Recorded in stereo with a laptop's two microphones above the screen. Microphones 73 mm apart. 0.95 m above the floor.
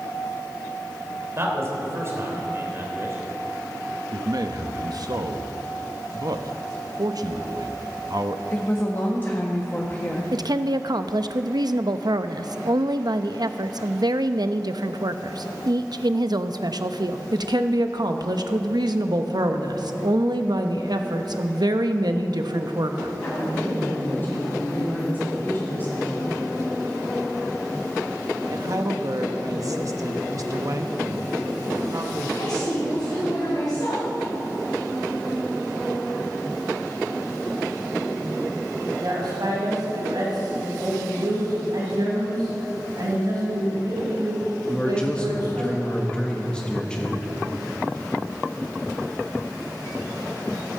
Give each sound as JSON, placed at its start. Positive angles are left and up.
{"t": 1.4, "sound": "a man speaking", "side_deg": -40, "distance_m": 3.0}
{"t": 4.1, "sound": "a man speaking", "side_deg": -60, "distance_m": 0.9}
{"t": 8.5, "sound": "a woman speaking", "side_deg": 30, "distance_m": 1.5}
{"t": 10.3, "sound": "a woman speaking", "side_deg": -65, "distance_m": 0.6}
{"t": 17.3, "sound": "a woman speaking", "side_deg": -70, "distance_m": 1.0}
{"t": 23.2, "sound": "a woman speaking", "side_deg": 30, "distance_m": 4.5}
{"t": 28.5, "sound": "a woman speaking", "side_deg": -50, "distance_m": 1.0}
{"t": 32.4, "sound": "a woman speaking", "side_deg": 55, "distance_m": 3.5}
{"t": 39.0, "sound": "a woman speaking", "side_deg": -60, "distance_m": 5.5}
{"t": 44.7, "sound": "a man speaking", "side_deg": 15, "distance_m": 1.4}